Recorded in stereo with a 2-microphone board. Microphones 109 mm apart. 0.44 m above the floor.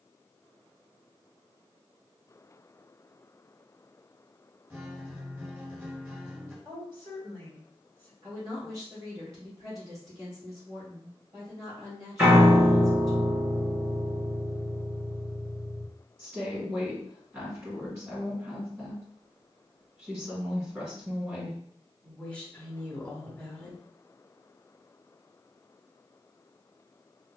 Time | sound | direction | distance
4.7 | a guitar | 15° right (ahead or behind) | 1.2 m
6.7 | a woman speaking | 50° right (ahead or behind) | 1.7 m
8.2 | a woman speaking | 30° right (ahead or behind) | 1.8 m
12.2 | a piano | 20° right (ahead or behind) | 1.7 m
16.2 | a woman speaking | 20° right (ahead or behind) | 1.9 m
22.0 | a woman speaking | 10° left (ahead or behind) | 0.9 m